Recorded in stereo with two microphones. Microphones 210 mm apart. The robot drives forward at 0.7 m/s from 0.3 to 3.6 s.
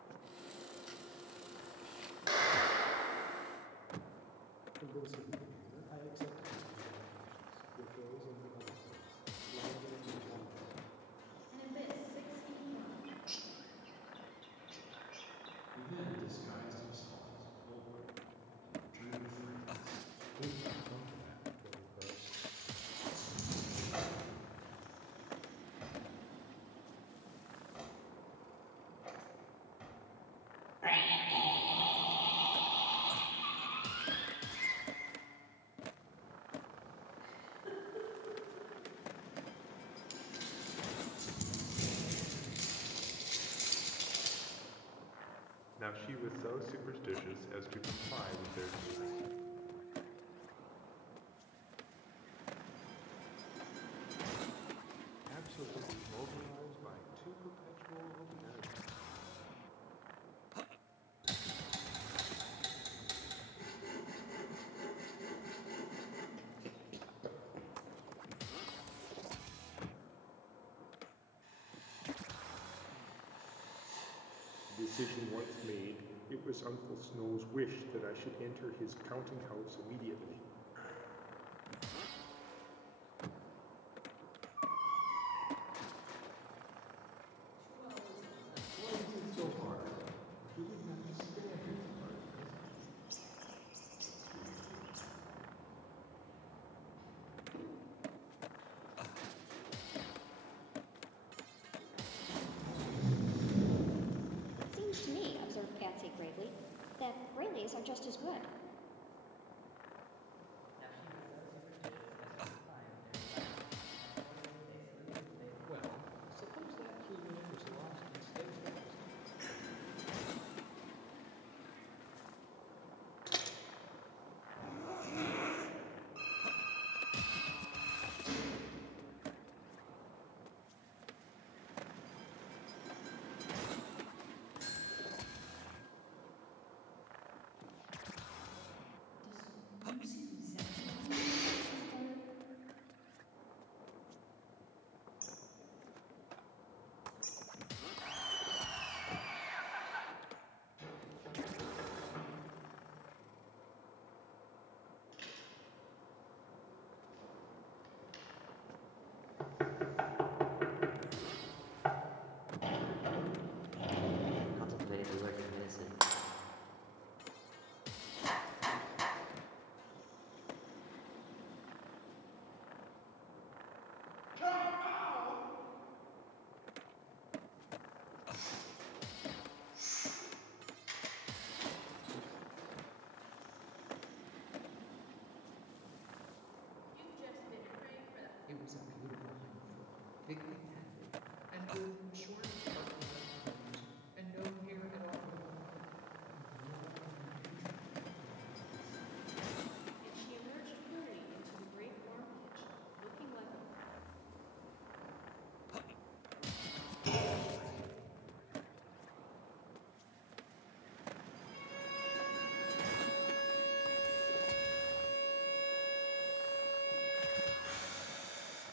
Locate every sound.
2.3 s a clap: 20° right (ahead or behind), 1.6 m; by 3.4 s 15° right (ahead or behind), 2.5 m
4.8 s a man speaking: 25° left (ahead or behind), 1.0 m
11.5 s a woman speaking: 60° right (ahead or behind), 2.5 m
13.0 s a bird: 5° right (ahead or behind), 1.2 m
15.8 s a man speaking: 15° left (ahead or behind), 4 m
20.4 s a man speaking: 40° right (ahead or behind), 1.1 m
22.0 s crumpling: 45° right (ahead or behind), 3 m
23.9 s cutlery clinking: 5° right (ahead or behind), 1.0 m
30.8 s a scream: 15° left (ahead or behind), 1.1 m
37.2 s a giggle: 25° right (ahead or behind), 4 m
40.1 s crumpling: 65° left (ahead or behind), 2.5 m
45.8 s a man speaking: 5° left (ahead or behind), 0.9 m
48.8 s dishes clattering: 80° right, 5 m
55.3 s a man speaking: 5° left (ahead or behind), 0.8 m
61.2 s ticking: 20° right (ahead or behind), 1.5 m
63.6 s sawing: 45° left (ahead or behind), 0.9 m
66.4 s running footsteps: centre (ahead or behind), 0.6 m; by 69.5 s 40° right (ahead or behind), 4.5 m
71.4 s writing: 70° right (ahead or behind), 4 m
74.7 s a man speaking: 10° right (ahead or behind), 0.7 m
80.8 s a baby crying: 75° right (ahead or behind), 3 m
87.4 s a man speaking: 55° right (ahead or behind), 2 m
88.8 s a man speaking: 15° right (ahead or behind), 1.5 m
92.7 s a bird: 10° right (ahead or behind), 0.9 m
94.1 s a child speaking: 25° right (ahead or behind), 3 m
97.5 s footsteps: 40° right (ahead or behind), 3.5 m; by 103.0 s 45° right (ahead or behind), 6 m
102.3 s tape being pulled: 65° right (ahead or behind), 1.9 m
104.6 s a woman speaking: 25° left (ahead or behind), 0.8 m
110.8 s a man speaking: 25° right (ahead or behind), 2.5 m
115.7 s a man speaking: 30° right (ahead or behind), 1.3 m
119.4 s a cough: 15° left (ahead or behind), 1.8 m
123.3 s dishes clattering: 20° left (ahead or behind), 0.5 m
124.6 s a zipper: 10° left (ahead or behind), 0.7 m
126.2 s typing on a keyboard: 25° right (ahead or behind), 3.5 m
128.2 s a gunshot: 20° right (ahead or behind), 4.5 m
134.6 s a buzzer: 50° right (ahead or behind), 5 m
139.2 s a woman speaking: 35° left (ahead or behind), 3 m
141.1 s a drill: 50° left (ahead or behind), 2.5 m
145.2 s hammering: 5° left (ahead or behind), 1.2 m
148.0 s laughter: centre (ahead or behind), 1.0 m
150.8 s knocking: 10° left (ahead or behind), 1.1 m
155.1 s dishes clattering: 60° right (ahead or behind), 2.5 m
159.4 s knocking: 5° left (ahead or behind), 0.8 m
162.6 s a sliding door: 35° left (ahead or behind), 1.0 m
164.6 s a man speaking: 20° right (ahead or behind), 1.1 m
166.0 s breaking glass: 20° right (ahead or behind), 0.7 m
168.2 s a gunshot: centre (ahead or behind), 0.5 m
174.4 s a shout: 25° left (ahead or behind), 2.5 m
178.3 s a whoosh: 55° right (ahead or behind), 4 m
180.9 s a camera shutter: 65° left (ahead or behind), 1.6 m
186.9 s a woman speaking: 55° right (ahead or behind), 2 m
188.5 s a woman speaking: 50° right (ahead or behind), 1.4 m
195.2 s a man speaking: 60° right (ahead or behind), 3.5 m
200.0 s a woman speaking: 40° left (ahead or behind), 1.3 m
203.7 s footsteps: 40° right (ahead or behind), 1.9 m; by 207.0 s 45° right (ahead or behind), 6 m
207.1 s a clunk: 65° left (ahead or behind), 1.6 m
211.5 s a violin: 45° right (ahead or behind), 4.5 m
217.6 s breathing: 10° right (ahead or behind), 3 m